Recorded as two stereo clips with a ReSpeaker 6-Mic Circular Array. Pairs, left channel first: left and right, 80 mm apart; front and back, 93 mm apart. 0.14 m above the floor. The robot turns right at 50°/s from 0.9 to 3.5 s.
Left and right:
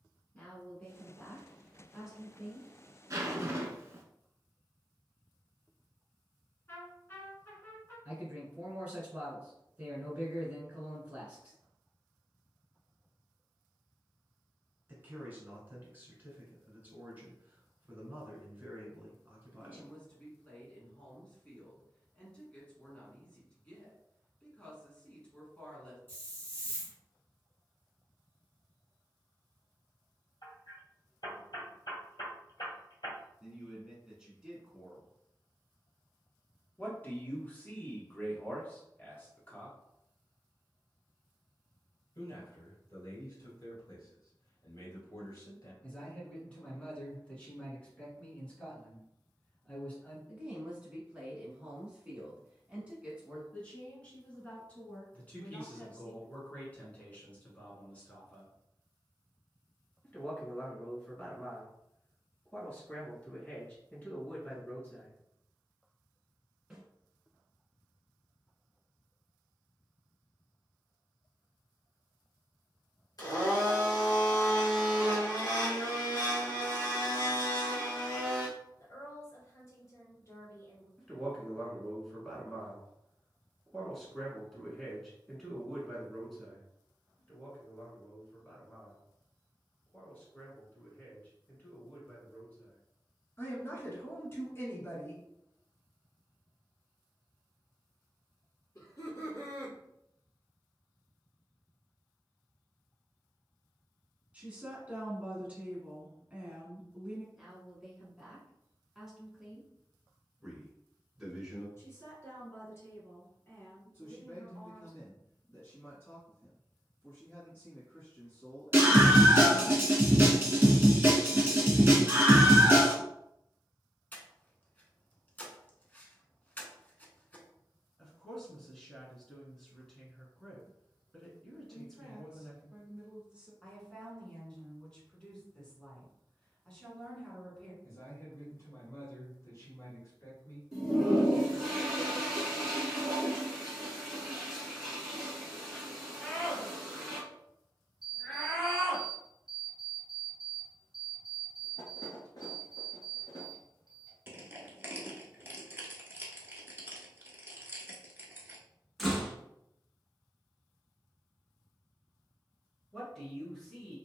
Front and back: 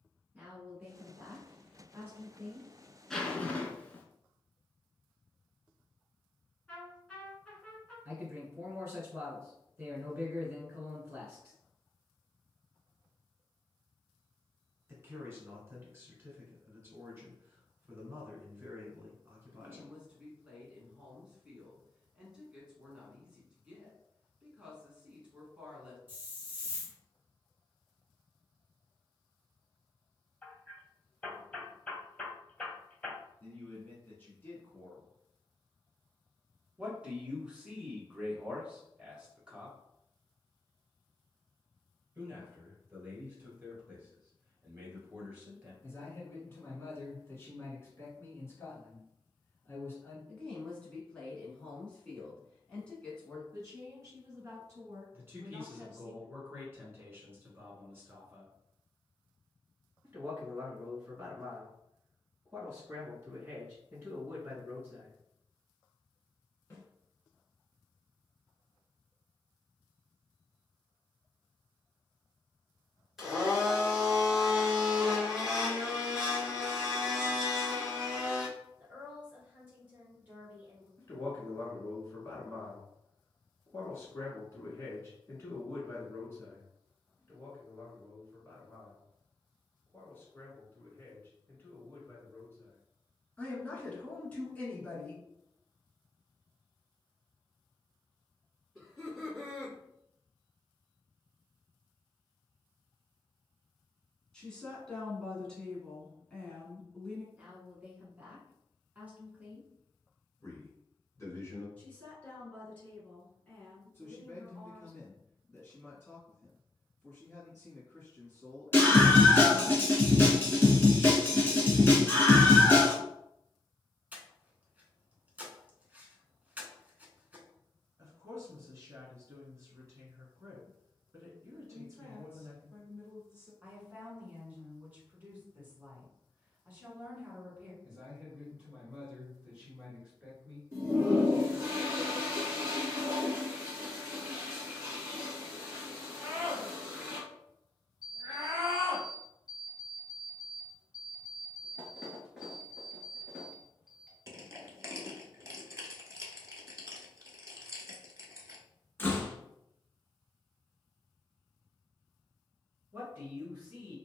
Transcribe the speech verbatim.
Now we'll get to the back, fast and clean. I could drink four more such bottles. They are no bigger than cologne flasks. It carries an authentic certificate of its origin, for the mother invariably occupies it. The game was to be played in Holmes Field, and tickets were not easy to get, because the seats were far less. Then you admit that you did quarrel. What do you see, Grey Horse? Asked the cop. Soon after, the ladies took their places and made the porter sit down. As I had written to my mother that she might expect me in Scotland, I was un- The game was to be played in Holmes Field, and tickets were the change she was about to work. The two pieces of gold were great temptations to Bob and Mustafa. After walking along the road for about a mile, Quarles scrambled through a hedge into a wood by the roadside. For about a mile, Quarles scrambled through a hedge into a wood by the roadside. After walking along the road for about a mile, Quarles scrambled through a hedge into a wood by the roadside. I am not at home to anybody. She sat down by the table and, leaning... Now will they come back? Asked him clean. Read. Division. She sat down by the table and... So she begged him to come in, that she might talk with him, for she hadn't seen a Christian soul... Of course Missus Shadd is doing this to retain her grip, but it irritates me more than I... By the middle of the... I have found the engine which produced this light. I shall learn how to repair it. As I had written to my mother that she might expect me. What do you see?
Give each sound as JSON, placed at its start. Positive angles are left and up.
{"t": 0.3, "sound": "a woman speaking", "azimuth_deg": 140, "distance_m": 1.2}
{"t": 3.1, "sound": "a zipper", "azimuth_deg": -80, "distance_m": 0.6}
{"t": 6.7, "sound": "a trumpet", "azimuth_deg": 75, "distance_m": 1.3}
{"t": 8.1, "sound": "a man speaking", "azimuth_deg": -140, "distance_m": 1.7}
{"t": 14.9, "sound": "a man speaking", "azimuth_deg": -140, "distance_m": 1.2}
{"t": 19.5, "sound": "a woman speaking", "azimuth_deg": 130, "distance_m": 1.2}
{"t": 26.1, "sound": "a hiss", "azimuth_deg": 130, "distance_m": 1.6}
{"t": 30.4, "sound": "hammering", "azimuth_deg": 75, "distance_m": 1.9}
{"t": 33.4, "sound": "a man speaking", "azimuth_deg": -20, "distance_m": 1.2}
{"t": 36.8, "sound": "a man speaking", "azimuth_deg": 120, "distance_m": 1.3}
{"t": 42.1, "sound": "a man speaking", "azimuth_deg": 115, "distance_m": 1.9}
{"t": 45.8, "sound": "a man speaking", "azimuth_deg": 30, "distance_m": 1.4}
{"t": 50.3, "sound": "a woman speaking", "azimuth_deg": -50, "distance_m": 1.1}
{"t": 53.5, "sound": "a woman speaking", "azimuth_deg": 155, "distance_m": 1.6}
{"t": 55.1, "sound": "a man speaking", "azimuth_deg": 140, "distance_m": 1.2}
{"t": 60.0, "sound": "a man speaking", "azimuth_deg": 135, "distance_m": 1.6}
{"t": 66.7, "sound": "a snare drum", "azimuth_deg": -10, "distance_m": 1.8}
{"t": 73.2, "sound": "a blender", "azimuth_deg": 95, "distance_m": 1.9}
{"t": 78.8, "sound": "a woman speaking", "azimuth_deg": 115, "distance_m": 1.9}
{"t": 81.0, "sound": "a man speaking", "azimuth_deg": 5, "distance_m": 1.1}
{"t": 87.2, "sound": "a man speaking", "azimuth_deg": 45, "distance_m": 1.6}
{"t": 93.4, "sound": "a man speaking", "azimuth_deg": 60, "distance_m": 1.3}
{"t": 98.8, "sound": "laughter", "azimuth_deg": 90, "distance_m": 1.8}
{"t": 104.3, "sound": "a woman speaking", "azimuth_deg": -65, "distance_m": 1.1}
{"t": 107.3, "sound": "a woman speaking", "azimuth_deg": -160, "distance_m": 1.1}
{"t": 110.4, "sound": "a man speaking", "azimuth_deg": -5, "distance_m": 1.6}
{"t": 111.8, "sound": "a woman speaking", "azimuth_deg": 65, "distance_m": 1.8}
{"t": 113.9, "sound": "a man speaking", "azimuth_deg": 50, "distance_m": 2.0}
{"t": 118.7, "sound": "a scream", "azimuth_deg": -50, "distance_m": 1.4}
{"t": 124.1, "sound": "breathing", "azimuth_deg": 130, "distance_m": 0.6}
{"t": 128.0, "sound": "a woman speaking", "azimuth_deg": 170, "distance_m": 1.3}
{"t": 131.7, "sound": "a woman speaking", "azimuth_deg": -30, "distance_m": 1.3}
{"t": 133.6, "sound": "a woman speaking", "azimuth_deg": 150, "distance_m": 1.3}
{"t": 137.8, "sound": "a man speaking", "azimuth_deg": 110, "distance_m": 1.8}
{"t": 140.7, "sound": "a toilet flushing", "azimuth_deg": -170, "distance_m": 1.6}
{"t": 146.2, "sound": "a scream", "azimuth_deg": 155, "distance_m": 1.4}
{"t": 148.0, "sound": "an alarm clock", "azimuth_deg": 100, "distance_m": 1.2}
{"t": 154.3, "sound": "crushing", "azimuth_deg": -140, "distance_m": 0.7}
{"t": 159.0, "sound": "a door slam", "azimuth_deg": 5, "distance_m": 0.8}
{"t": 162.9, "sound": "a man speaking", "azimuth_deg": 165, "distance_m": 1.6}